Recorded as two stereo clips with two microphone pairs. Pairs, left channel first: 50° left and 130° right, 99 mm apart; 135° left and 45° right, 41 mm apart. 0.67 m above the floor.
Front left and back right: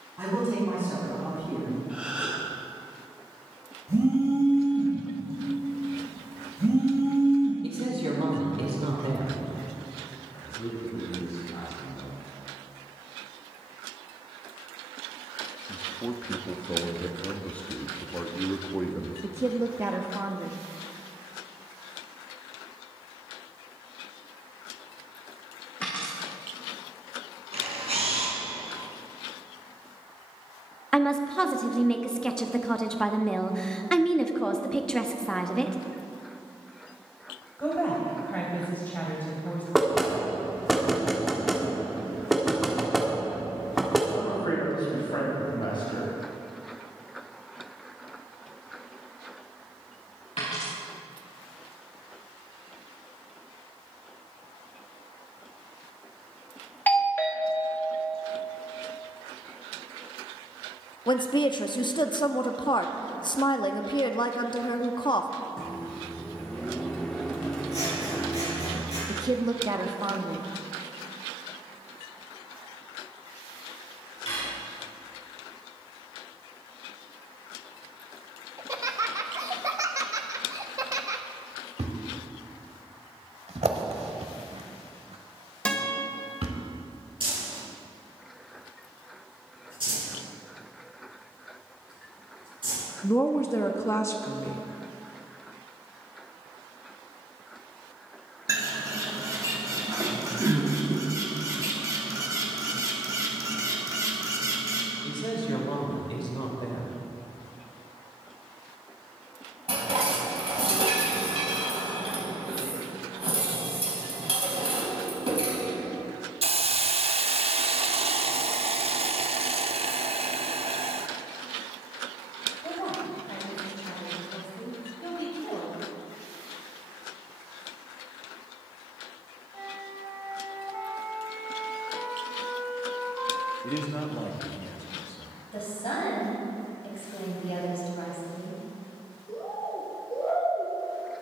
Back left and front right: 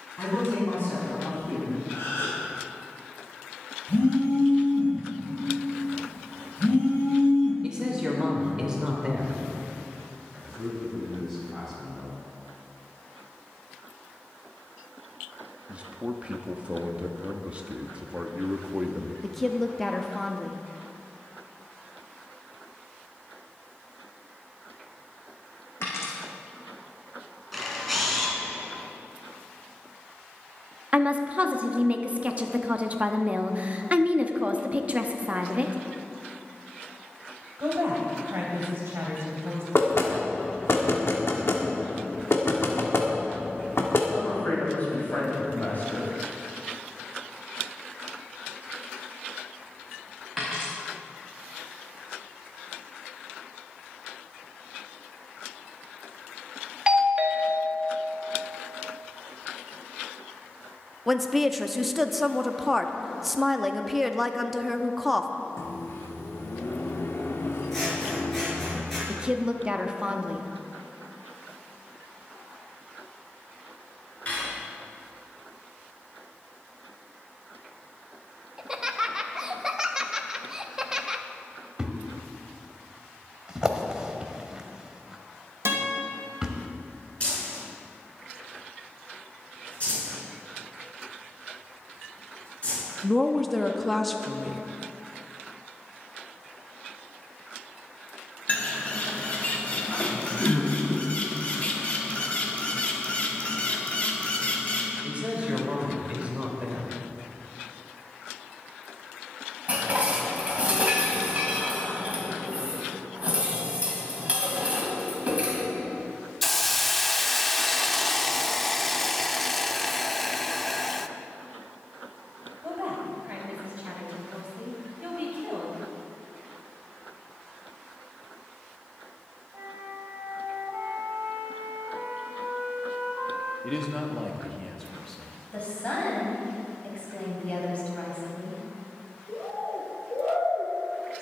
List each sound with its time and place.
0.2 s a man speaking: 170° left, 5.5 m; by 1.8 s 160° left, 4.5 m
1.9 s a gasp: 155° left, 4.5 m
3.9 s a phone buzzing: 175° left, 5.5 m
7.6 s a man speaking: 115° right, 2.5 m
10.3 s a man speaking: 50° left, 5 m
15.7 s a man speaking: 20° right, 0.7 m
19.2 s a woman speaking: 145° right, 0.6 m
25.8 s a dropped coin: 130° left, 4 m
27.5 s a camera shutter: 135° right, 2.5 m
30.9 s a woman speaking: 30° right, 0.8 m
37.6 s a woman speaking: 20° right, 2.5 m
39.8 s knocking: 145° left, 1.4 m
44.1 s a man speaking: 90° left, 4 m
50.4 s a dropped coin: 50° left, 5.5 m
56.9 s a doorbell: 5° right, 1.7 m
61.1 s a woman speaking: 40° left, 0.7 m
65.6 s a microwave: 140° left, 1.0 m
67.7 s scissors: 50° left, 5.5 m
69.1 s a woman speaking: 100° right, 0.7 m
74.2 s cutlery clinking: 75° left, 5.5 m
78.6 s laughter: 110° right, 0.6 m
81.8 s a thud: 120° right, 1.3 m
85.7 s a guitar: 25° right, 2 m
87.2 s crumpling: 165° right, 5.5 m
93.0 s a woman speaking: 50° left, 0.7 m
98.5 s a bird: 175° right, 1.9 m
105.0 s a man speaking: 15° left, 2.5 m
109.7 s dishes clattering: 105° right, 3.5 m
116.4 s a hiss: 140° right, 0.5 m
122.6 s a woman speaking: 10° left, 4 m
129.5 s a flute: 60° right, 2 m
133.6 s a man speaking: 70° left, 1.1 m
135.5 s a woman speaking: 80° left, 3.5 m
139.3 s a bird: 100° left, 3.5 m